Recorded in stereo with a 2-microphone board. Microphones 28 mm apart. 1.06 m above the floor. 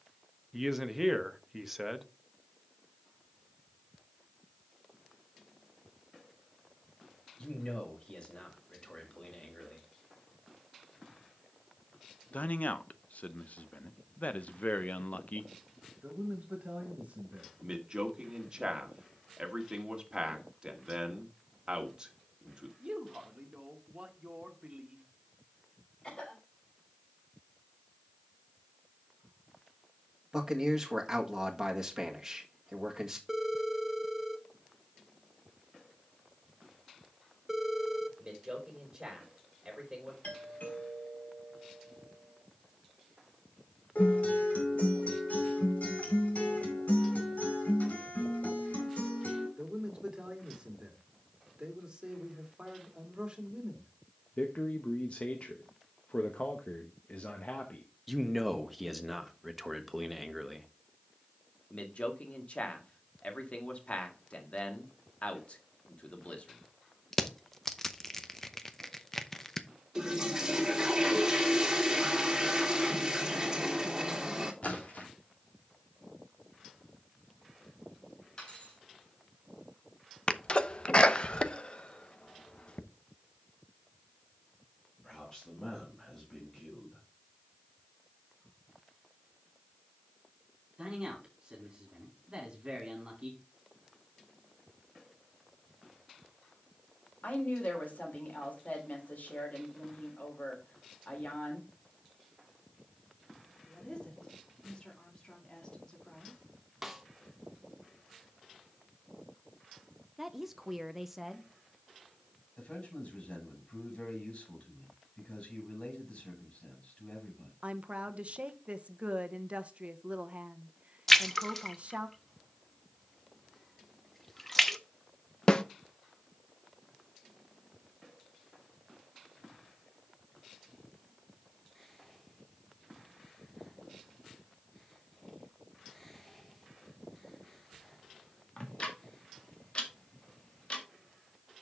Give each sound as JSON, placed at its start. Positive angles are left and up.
{"t": 0.5, "sound": "a man speaking", "side_deg": -10, "distance_m": 0.8}
{"t": 7.4, "sound": "a man speaking", "side_deg": 40, "distance_m": 2.5}
{"t": 12.3, "sound": "a man speaking", "side_deg": 65, "distance_m": 0.6}
{"t": 16.0, "sound": "a man speaking", "side_deg": -65, "distance_m": 1.6}
{"t": 17.6, "sound": "a man speaking", "side_deg": -30, "distance_m": 1.8}
{"t": 22.8, "sound": "a man speaking", "side_deg": -40, "distance_m": 1.8}
{"t": 26.0, "sound": "a cough", "side_deg": 40, "distance_m": 5.5}
{"t": 30.3, "sound": "a man speaking", "side_deg": -15, "distance_m": 1.7}
{"t": 33.3, "sound": "a phone ringing", "side_deg": -10, "distance_m": 0.7}
{"t": 38.2, "sound": "a man speaking", "side_deg": -15, "distance_m": 4.0}
{"t": 40.2, "sound": "a doorbell", "side_deg": 65, "distance_m": 4.5}
{"t": 44.0, "sound": "a guitar", "side_deg": 70, "distance_m": 4.5}
{"t": 49.6, "sound": "a man speaking", "side_deg": -30, "distance_m": 2.5}
{"t": 54.4, "sound": "a man speaking", "side_deg": 55, "distance_m": 1.0}
{"t": 58.1, "sound": "a man speaking", "side_deg": 0, "distance_m": 1.1}
{"t": 61.7, "sound": "a man speaking", "side_deg": 50, "distance_m": 1.7}
{"t": 67.1, "sound": "crushing", "side_deg": 15, "distance_m": 0.7}
{"t": 70.0, "sound": "a toilet flushing", "side_deg": -20, "distance_m": 1.9}
{"t": 74.6, "sound": "a splash", "side_deg": 60, "distance_m": 3.0}
{"t": 78.4, "sound": "cutlery clinking", "side_deg": 35, "distance_m": 4.0}
{"t": 80.3, "sound": "a sneeze", "side_deg": 40, "distance_m": 0.8}
{"t": 85.0, "sound": "a man speaking", "side_deg": 25, "distance_m": 2.0}
{"t": 90.8, "sound": "a man speaking", "side_deg": -35, "distance_m": 3.0}
{"t": 97.2, "sound": "a woman speaking", "side_deg": 80, "distance_m": 4.0}
{"t": 103.7, "sound": "a woman speaking", "side_deg": 35, "distance_m": 2.5}
{"t": 106.8, "sound": "a snare drum", "side_deg": -10, "distance_m": 1.0}
{"t": 110.2, "sound": "a woman speaking", "side_deg": -10, "distance_m": 0.7}
{"t": 112.6, "sound": "a man speaking", "side_deg": 45, "distance_m": 5.5}
{"t": 117.6, "sound": "a woman speaking", "side_deg": -50, "distance_m": 0.8}
{"t": 121.1, "sound": "a splash", "side_deg": 10, "distance_m": 0.7}
{"t": 125.5, "sound": "a snare drum", "side_deg": 30, "distance_m": 0.6}
{"t": 131.8, "sound": "whispering", "side_deg": 10, "distance_m": 1.4}
{"t": 138.6, "sound": "ticking", "side_deg": 45, "distance_m": 2.0}